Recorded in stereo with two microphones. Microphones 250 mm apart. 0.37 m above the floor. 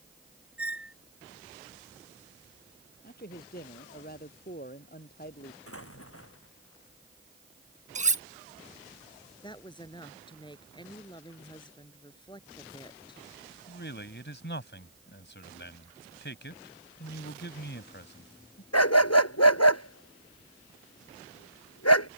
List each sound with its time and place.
0.6 s a squeak: 55° right (ahead or behind)
3.0 s a man speaking: 35° left (ahead or behind)
5.7 s an explosion: 60° left (ahead or behind)
8.0 s cutlery clinking: 30° right (ahead or behind)
9.4 s a woman speaking: 15° left (ahead or behind)
13.7 s a man speaking: 45° left (ahead or behind)
18.7 s a dog barking: 75° left (ahead or behind)